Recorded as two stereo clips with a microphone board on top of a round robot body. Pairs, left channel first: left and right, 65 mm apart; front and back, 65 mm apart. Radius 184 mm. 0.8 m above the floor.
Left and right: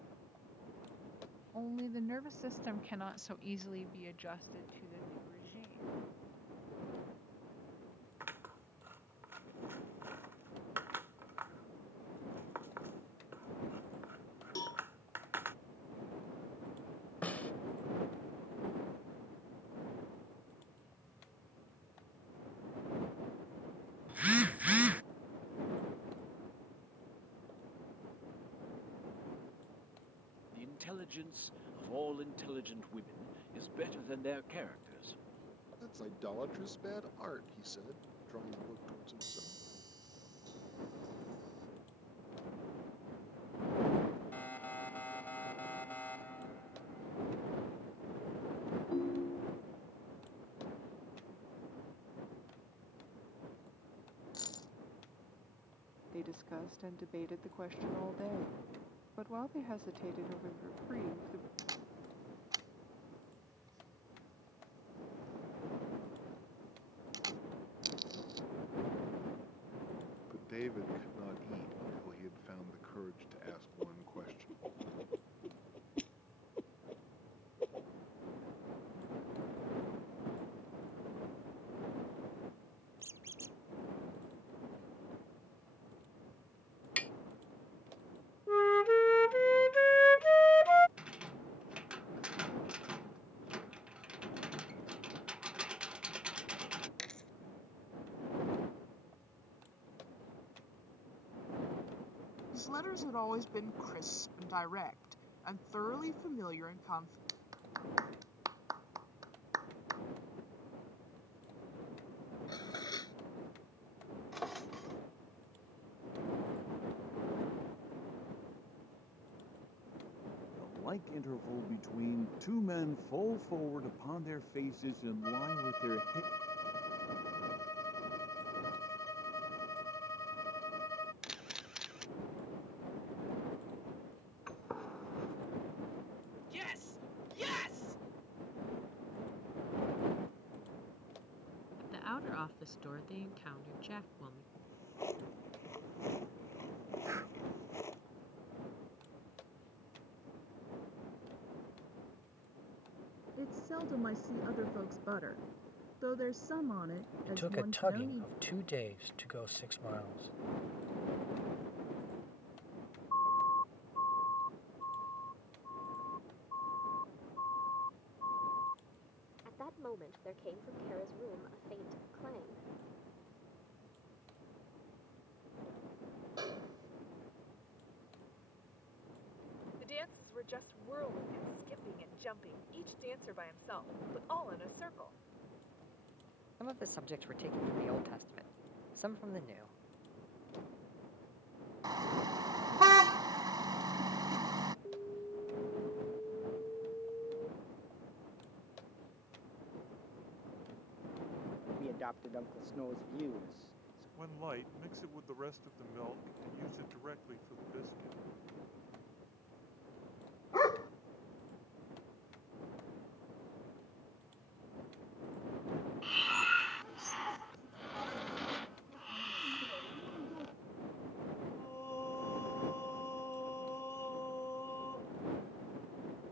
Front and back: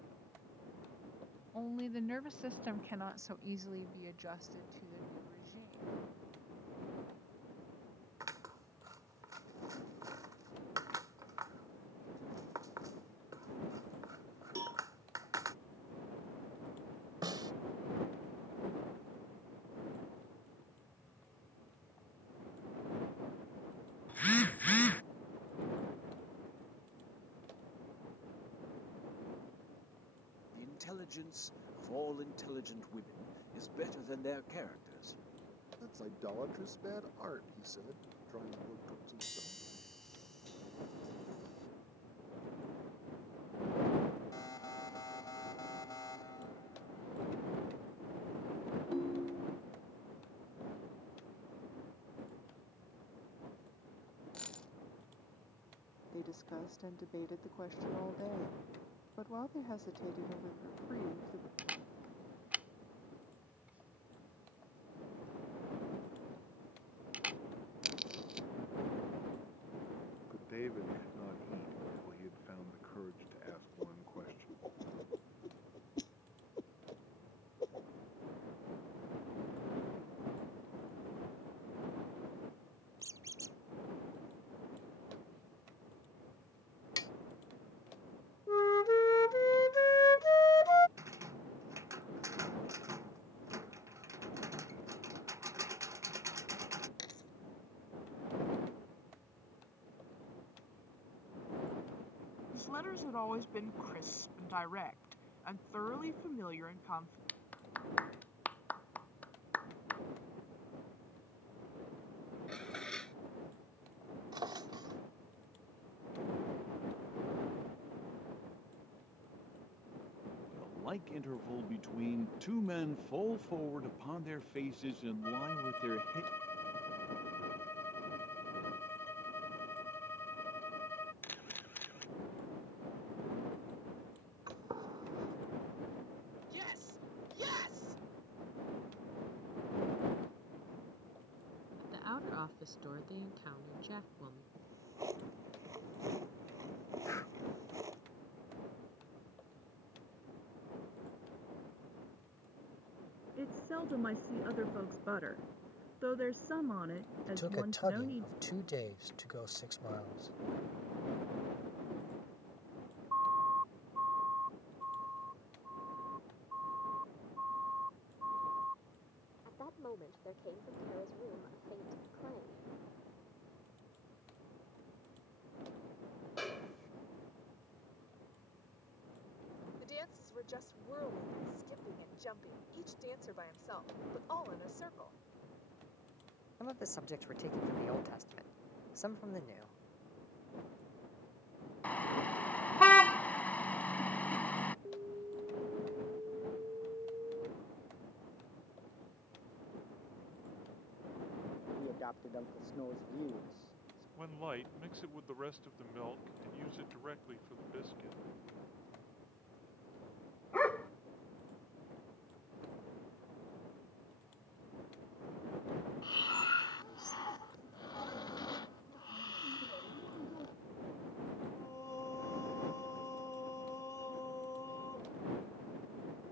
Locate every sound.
1.5 s a woman speaking: 75° right; by 5.9 s 145° left
8.2 s scissors: 145° right
14.6 s a cowbell: 130° left
17.2 s a snare drum: 160° left
24.1 s a phone buzzing: 40° right
30.5 s a man speaking: 25° right
35.8 s a man speaking: 175° left
39.2 s a chime: 85° right
44.3 s an alarm: 25° left
48.9 s a ringtone: 90° left
54.3 s a dropped coin: 75° left
56.1 s a woman speaking: 20° right
61.6 s a camera shutter: 110° right
67.8 s a crack: 105° right
70.3 s a man speaking: 20° left
73.5 s a whoosh: 20° left
83.0 s a squeak: 140° right
87.0 s tapping: 20° left
88.5 s a flute: 20° left
91.0 s a rattle: 160° right
97.0 s a dropped coin: 10° left
102.5 s a woman speaking: 55° left
107.3 s a clap: 65° right
112.5 s dishes clattering: 80° left
114.3 s a drawer: straight behind
120.5 s a man speaking: 100° left
125.2 s a violin: 55° left
131.2 s a camera shutter: 15° right
134.5 s a gunshot: 170° left
136.5 s a shout: 175° right
141.8 s a woman speaking: 175° left
144.6 s a drawer: 140° left
147.0 s breathing: 45° right
153.4 s a woman speaking: 120° right
157.3 s a man speaking: 30° left
163.1 s a siren: 125° left; by 168.7 s 105° left
169.4 s a woman speaking: 10° left
176.4 s a snare drum: 90° right
179.8 s a woman speaking: 25° left
186.6 s a man speaking: 30° right
191.8 s a car horn: 70° right
194.8 s an alarm: 150° left
201.8 s a man speaking: straight ahead
204.2 s a man speaking: 115° right
210.5 s a dog barking: 70° left
216.0 s breathing: straight ahead
221.6 s singing: 40° left